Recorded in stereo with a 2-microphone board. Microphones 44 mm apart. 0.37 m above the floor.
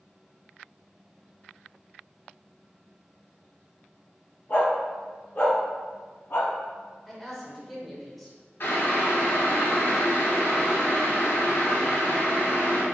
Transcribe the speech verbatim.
I asked him to give me a piece.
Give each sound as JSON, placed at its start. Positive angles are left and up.
{"t": 4.5, "sound": "a dog barking", "side_deg": 45, "distance_m": 2.0}
{"t": 7.1, "sound": "a man speaking", "side_deg": 0, "distance_m": 1.0}
{"t": 8.6, "sound": "boiling", "side_deg": 60, "distance_m": 1.0}